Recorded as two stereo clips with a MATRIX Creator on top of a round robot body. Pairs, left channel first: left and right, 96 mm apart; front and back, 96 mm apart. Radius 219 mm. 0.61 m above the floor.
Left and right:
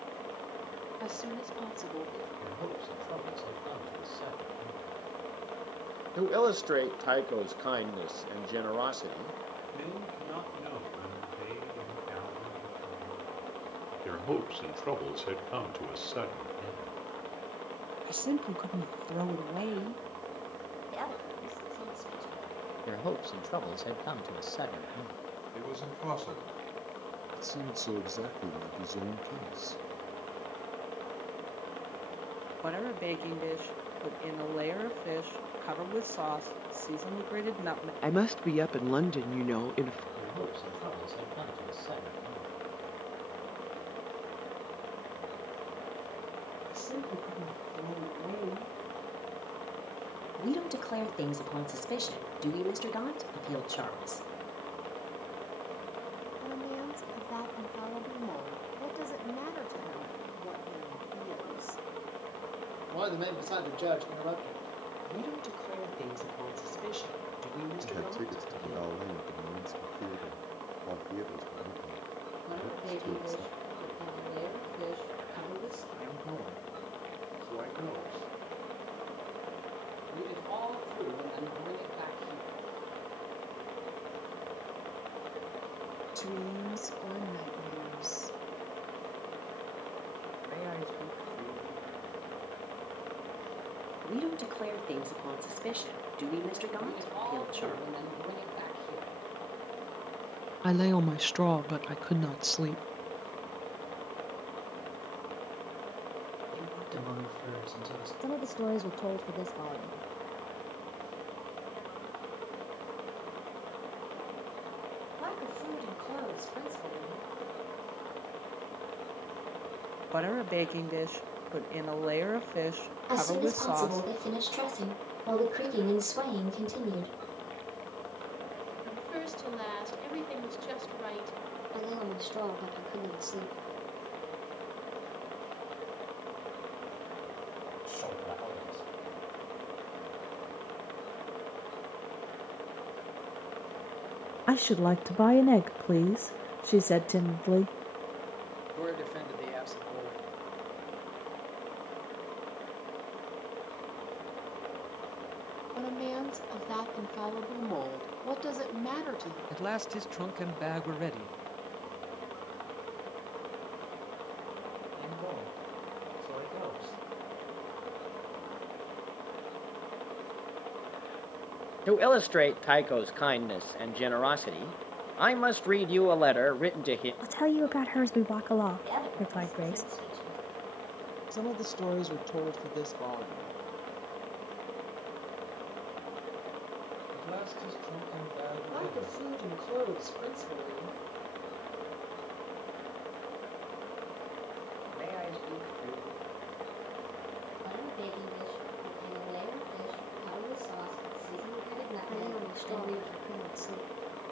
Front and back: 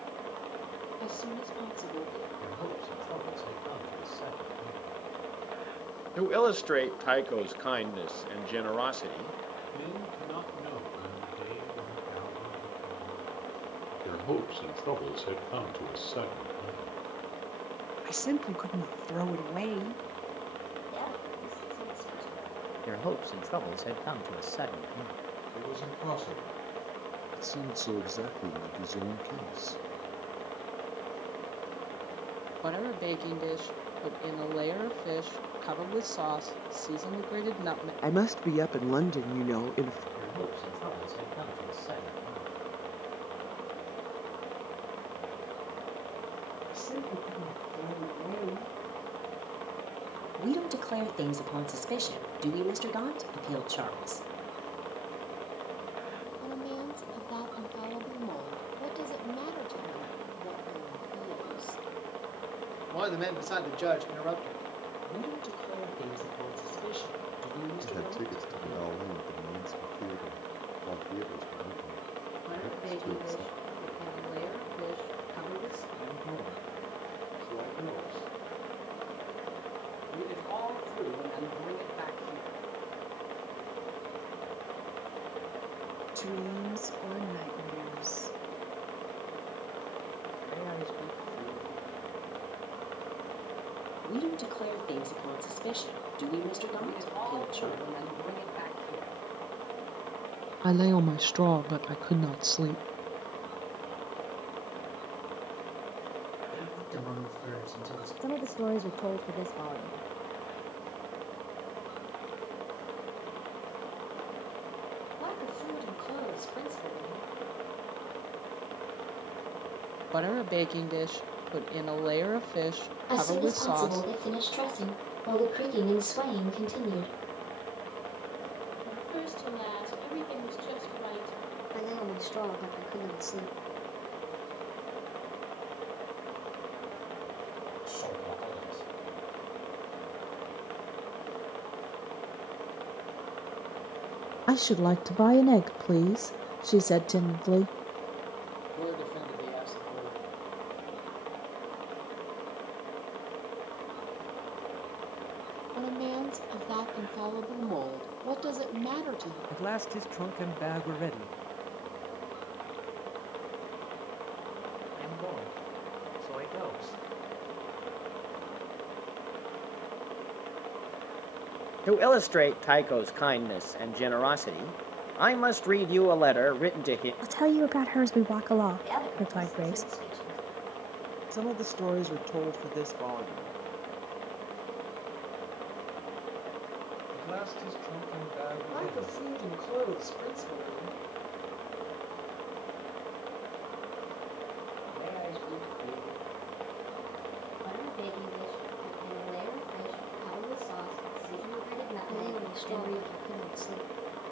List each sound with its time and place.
1.0 s a woman speaking: 10° right, 2.5 m
2.4 s a man speaking: 50° right, 3.5 m
6.2 s a man speaking: 75° right, 1.3 m
9.7 s a man speaking: 25° right, 6 m
14.1 s a man speaking: 10° right, 2.5 m
18.0 s a woman speaking: 85° right, 1.1 m
20.9 s a woman speaking: 5° right, 5 m
22.9 s a man speaking: 55° left, 1.0 m
25.5 s a man speaking: 10° right, 4.5 m
27.4 s a man speaking: 135° right, 1.2 m
32.6 s a woman speaking: 150° right, 1.3 m
38.0 s a woman speaking: 20° left, 0.6 m
40.2 s a man speaking: 55° right, 6.5 m
46.6 s a woman speaking: 40° right, 6.5 m
50.4 s a woman speaking: 135° left, 2 m
56.4 s a woman speaking: 25° left, 1.4 m
62.9 s a man speaking: 90° right, 2.5 m
65.1 s a woman speaking: 5° right, 3 m
67.8 s a man speaking: 40° right, 1.6 m
72.5 s a woman speaking: 70° right, 8.5 m
75.9 s a man speaking: 20° right, 5 m
80.1 s a man speaking: 55° right, 5.5 m
86.2 s a woman speaking: 130° left, 1.5 m
90.5 s a man speaking: 40° right, 1.7 m
94.0 s a woman speaking: 15° right, 2.5 m
96.8 s a man speaking: 65° right, 5.5 m
100.6 s a woman speaking: 175° right, 0.7 m
106.5 s a man speaking: 60° right, 4 m
108.2 s a woman speaking: 60° left, 0.9 m
115.2 s a woman speaking: 20° right, 6 m
120.1 s a woman speaking: 150° right, 0.9 m
123.1 s a woman speaking: 35° right, 7.5 m
128.8 s a woman speaking: 5° left, 3 m
131.7 s a woman speaking: 55° right, 2.5 m
137.9 s a man speaking: 20° left, 5 m
144.5 s a woman speaking: 30° left, 0.7 m
148.8 s a man speaking: 5° right, 3 m
155.8 s a woman speaking: 170° left, 1.8 m
159.5 s a man speaking: 10° right, 0.8 m
164.9 s a man speaking: 90° right, 3.5 m
171.9 s a man speaking: 30° left, 0.9 m
177.2 s a woman speaking: 145° left, 0.7 m
178.8 s a woman speaking: 85° right, 7.5 m
181.3 s a woman speaking: 120° left, 1.1 m
187.1 s a man speaking: 100° right, 4.5 m
188.7 s a woman speaking: 45° right, 10 m
194.9 s a man speaking: 10° right, 5 m
197.6 s a woman speaking: 70° right, 6 m
202.1 s a woman speaking: 30° left, 2.5 m